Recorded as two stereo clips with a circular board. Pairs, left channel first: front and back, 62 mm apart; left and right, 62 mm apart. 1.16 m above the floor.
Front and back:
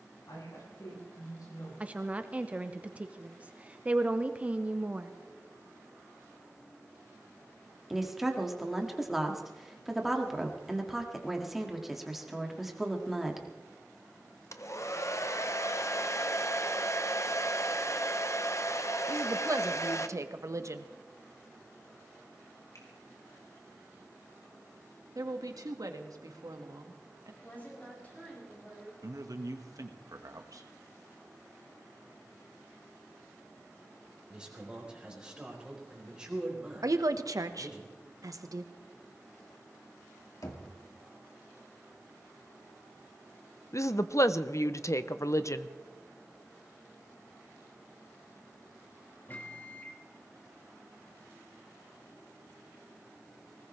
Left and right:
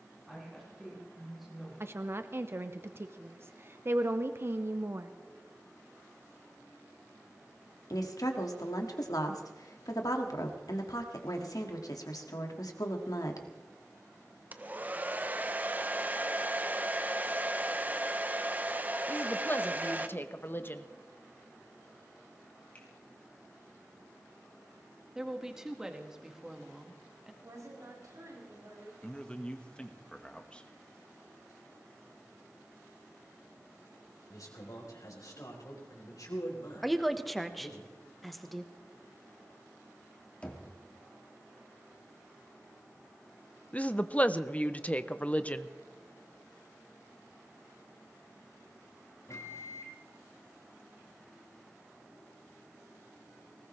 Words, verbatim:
I shall not enter into particulars. They would only pain you more. In his struggles the lunch was lost, for the bottle broke, and the pocket where the sandwiches were stored was full of mud. This is the pleasant view to take of religion. There will be two weddings before long. Was it not time? Sooner than you think, perhaps. Miss Gramont has a startled and matured mind. Are you going to church? Asked the Duke. This is the pleasant view to take of religion.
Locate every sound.
0.3 s a woman speaking: straight ahead, 9.5 m
1.8 s a woman speaking: 120° right, 0.8 m
7.9 s a woman speaking: 95° left, 2 m
14.5 s a hair dryer: 30° right, 0.8 m
19.1 s a woman speaking: 145° left, 0.8 m
22.8 s a finger snap: 25° left, 5 m
25.1 s a woman speaking: 170° right, 1.8 m
27.4 s a woman speaking: 65° right, 8.5 m
29.0 s a man speaking: 165° left, 1.6 m
34.3 s a man speaking: 105° left, 4 m
36.8 s a woman speaking: straight behind, 1.2 m
40.4 s knocking: 20° left, 1.9 m
43.7 s a woman speaking: 25° left, 0.6 m
49.3 s a microwave: 60° left, 1.7 m